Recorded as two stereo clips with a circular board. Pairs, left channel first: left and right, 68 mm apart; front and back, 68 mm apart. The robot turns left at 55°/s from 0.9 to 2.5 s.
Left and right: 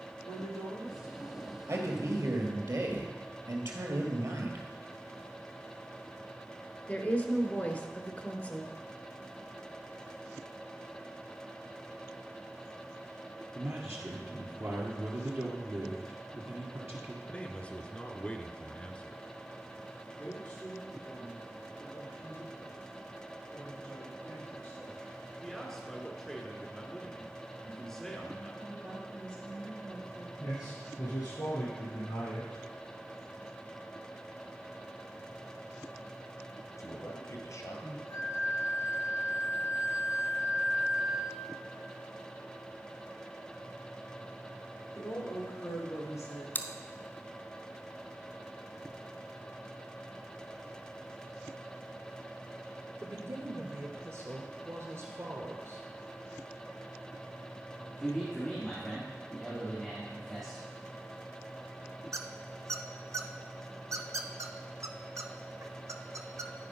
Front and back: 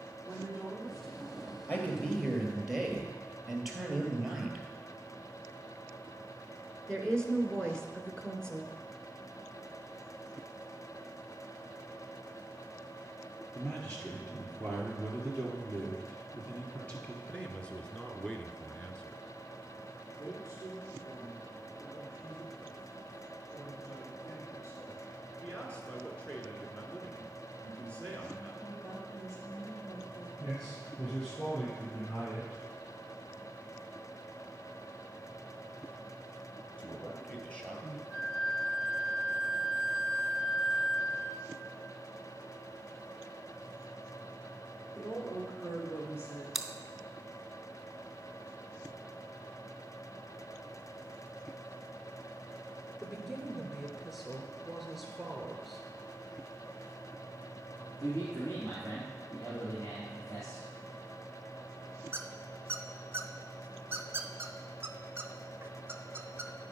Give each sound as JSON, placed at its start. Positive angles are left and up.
{"t": 0.3, "sound": "a woman speaking", "azimuth_deg": 95, "distance_m": 4.5}
{"t": 1.7, "sound": "a man speaking", "azimuth_deg": -50, "distance_m": 2.0}
{"t": 6.9, "sound": "a woman speaking", "azimuth_deg": 60, "distance_m": 1.4}
{"t": 13.6, "sound": "a man speaking", "azimuth_deg": -65, "distance_m": 2.0}
{"t": 17.3, "sound": "a man speaking", "azimuth_deg": 45, "distance_m": 1.1}
{"t": 20.2, "sound": "a man speaking", "azimuth_deg": 25, "distance_m": 4.5}
{"t": 25.4, "sound": "a man speaking", "azimuth_deg": 5, "distance_m": 1.7}
{"t": 28.6, "sound": "a woman speaking", "azimuth_deg": -35, "distance_m": 4.0}
{"t": 30.4, "sound": "a man speaking", "azimuth_deg": 75, "distance_m": 4.5}
{"t": 36.8, "sound": "a man speaking", "azimuth_deg": 75, "distance_m": 2.0}
{"t": 38.1, "sound": "a flute", "azimuth_deg": 85, "distance_m": 1.0}
{"t": 45.0, "sound": "a woman speaking", "azimuth_deg": 45, "distance_m": 4.0}
{"t": 46.5, "sound": "chewing", "azimuth_deg": 95, "distance_m": 0.7}
{"t": 53.0, "sound": "a woman speaking", "azimuth_deg": -90, "distance_m": 1.4}
{"t": 58.0, "sound": "a man speaking", "azimuth_deg": 5, "distance_m": 2.5}
{"t": 62.1, "sound": "a squeak", "azimuth_deg": -125, "distance_m": 0.7}